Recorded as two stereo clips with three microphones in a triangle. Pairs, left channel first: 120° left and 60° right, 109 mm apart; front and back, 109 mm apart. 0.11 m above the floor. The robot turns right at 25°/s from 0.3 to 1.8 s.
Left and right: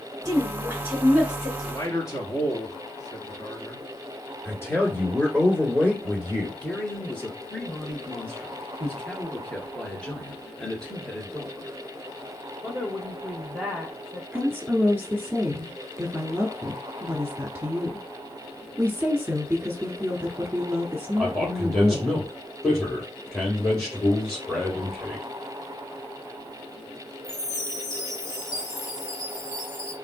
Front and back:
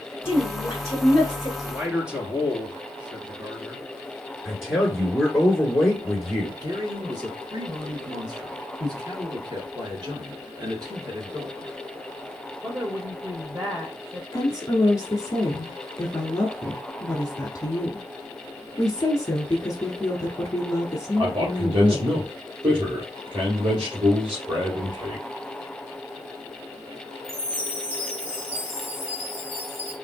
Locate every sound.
0.2 s a woman speaking: 25° right, 1.2 m; by 1.5 s 5° left, 1.2 m
1.6 s a man speaking: 100° left, 1.4 m; by 3.9 s 110° left, 1.4 m
4.5 s a man speaking: 95° left, 1.7 m
6.6 s a man speaking: 165° right, 1.9 m
12.6 s a woman speaking: 145° right, 2.5 m
14.3 s a woman speaking: 10° right, 1.3 m
21.2 s a man speaking: 150° right, 3.5 m
27.2 s a chime: 175° left, 2.5 m